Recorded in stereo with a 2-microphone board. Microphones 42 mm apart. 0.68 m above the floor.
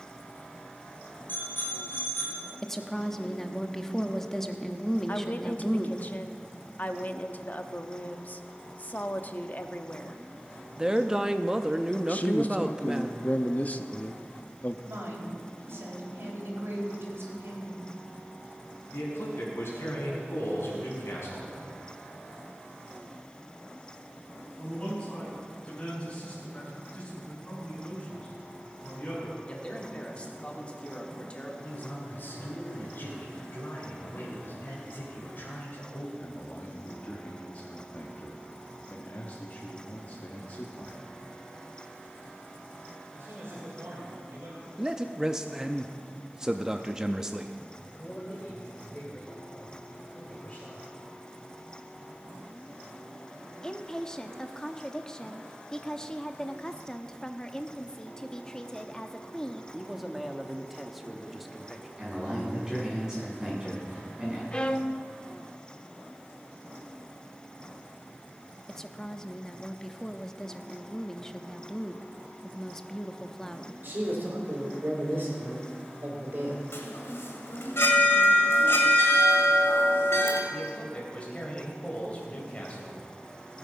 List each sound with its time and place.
1.3 s a bicycle bell: 50° left (ahead or behind), 4 m; by 2.5 s 65° left (ahead or behind), 5 m
2.6 s a woman speaking: 10° left (ahead or behind), 1.0 m
5.1 s a woman speaking: 40° left (ahead or behind), 0.8 m
10.8 s a woman speaking: 20° right (ahead or behind), 0.6 m
12.1 s a man speaking: 35° left (ahead or behind), 0.6 m
14.9 s a woman speaking: 75° right (ahead or behind), 4.5 m
18.9 s a man speaking: 85° left, 5.5 m
24.6 s a man speaking: 20° left (ahead or behind), 4.5 m
29.5 s a man speaking: 30° left (ahead or behind), 2 m
31.6 s a man speaking: 50° left (ahead or behind), 3.5 m
36.2 s a man speaking: 40° left (ahead or behind), 1.4 m
43.1 s a man speaking: 70° right (ahead or behind), 3.5 m
44.8 s a man speaking: 15° right (ahead or behind), 0.5 m
47.9 s a man speaking: 20° left (ahead or behind), 3 m
53.6 s a woman speaking: 15° left (ahead or behind), 0.7 m
59.7 s a man speaking: 5° right (ahead or behind), 1.1 m
62.0 s a man speaking: 15° right (ahead or behind), 6 m
64.5 s a violin: 25° left (ahead or behind), 0.6 m
68.7 s a woman speaking: 10° left (ahead or behind), 0.6 m
73.8 s a man speaking: 55° right (ahead or behind), 3.5 m
76.7 s a chime: 85° left, 2.5 m
80.5 s a man speaking: 30° left (ahead or behind), 3.5 m